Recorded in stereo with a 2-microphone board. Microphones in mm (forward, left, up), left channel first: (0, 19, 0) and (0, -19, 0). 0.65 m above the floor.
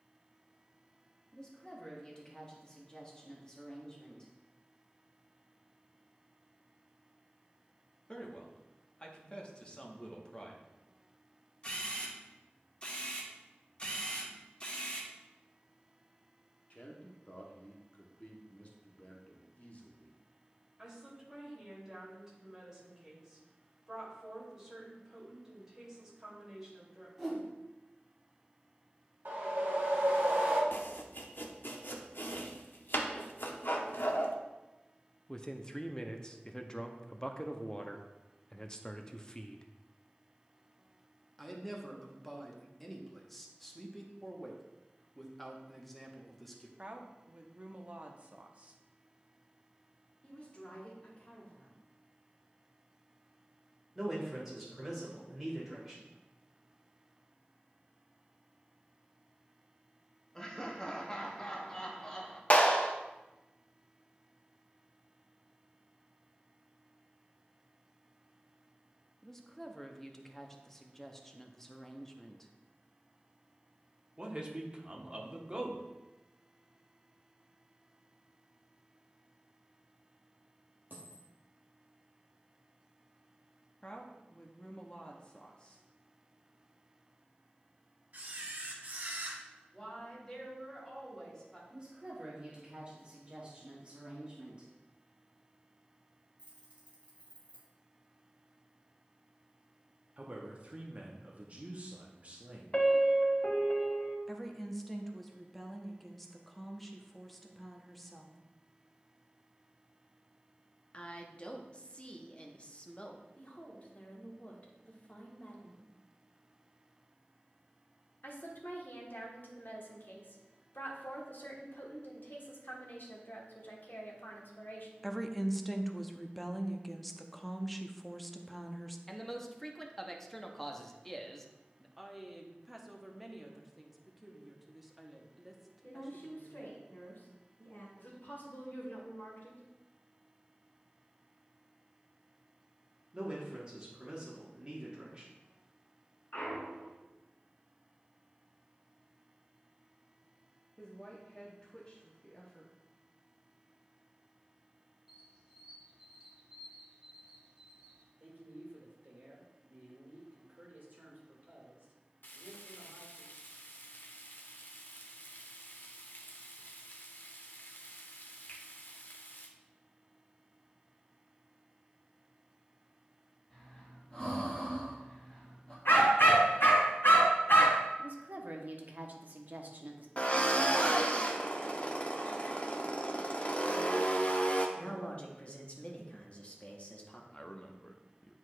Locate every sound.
1.3 s a woman speaking: 20° left (ahead or behind), 1.2 m
8.1 s a man speaking: 30° left (ahead or behind), 1.0 m
11.6 s a camera shutter: 25° left (ahead or behind), 1.3 m
16.7 s a man speaking: 40° left (ahead or behind), 1.0 m
20.8 s a woman speaking: 10° right (ahead or behind), 2.5 m
27.2 s a whoosh: centre (ahead or behind), 2.5 m
29.2 s a whoosh: 55° right (ahead or behind), 1.4 m
30.7 s chopping: 70° left (ahead or behind), 0.7 m
35.3 s a man speaking: 20° left (ahead or behind), 0.5 m
41.4 s a man speaking: 5° left (ahead or behind), 0.9 m
46.8 s a woman speaking: 35° right (ahead or behind), 0.8 m
50.2 s a woman speaking: 35° left (ahead or behind), 3 m
54.0 s a man speaking: 5° right (ahead or behind), 3 m
60.4 s laughter: 20° left (ahead or behind), 0.6 m
62.5 s a clap: 45° left (ahead or behind), 0.7 m
69.2 s a woman speaking: 10° left (ahead or behind), 0.6 m
74.2 s a man speaking: 25° right (ahead or behind), 1.1 m
80.9 s a dropped coin: 50° right (ahead or behind), 2 m
83.8 s a woman speaking: 30° left (ahead or behind), 0.6 m
88.1 s a camera shutter: 50° right (ahead or behind), 1.1 m
89.7 s a woman speaking: 15° left (ahead or behind), 3.5 m
91.7 s a woman speaking: 30° right (ahead or behind), 1.4 m
96.4 s keys jangling: 30° right (ahead or behind), 2.5 m
100.2 s a man speaking: 35° right (ahead or behind), 0.9 m
102.7 s a piano: 30° left (ahead or behind), 0.6 m
104.3 s a woman speaking: 5° left (ahead or behind), 0.7 m
110.9 s a woman speaking: 30° left (ahead or behind), 0.7 m
113.4 s a woman speaking: 40° left (ahead or behind), 1.3 m
118.2 s a woman speaking: 65° left (ahead or behind), 1.3 m
125.0 s a woman speaking: centre (ahead or behind), 0.5 m
129.1 s a man speaking: 10° left (ahead or behind), 0.7 m
132.0 s a woman speaking: 5° right (ahead or behind), 0.8 m
135.8 s a woman speaking: 70° left (ahead or behind), 2.5 m
138.0 s a woman speaking: 65° left (ahead or behind), 2 m
143.1 s a man speaking: 20° right (ahead or behind), 1.2 m
146.3 s a clunk: 60° left (ahead or behind), 2 m
150.8 s a woman speaking: 30° left (ahead or behind), 0.8 m
155.1 s a squeak: 15° right (ahead or behind), 1.2 m
158.2 s a man speaking: 50° right (ahead or behind), 2.5 m
162.2 s frying: 60° left (ahead or behind), 0.8 m
168.5 s a finger snap: 60° left (ahead or behind), 1.2 m
173.5 s breathing: 15° left (ahead or behind), 3 m
175.8 s a dog barking: 75° left (ahead or behind), 3 m
178.0 s a woman speaking: 50° right (ahead or behind), 0.8 m
180.2 s a drill: 40° left (ahead or behind), 0.7 m
184.8 s a man speaking: 35° left (ahead or behind), 0.9 m
187.3 s a man speaking: 30° left (ahead or behind), 0.6 m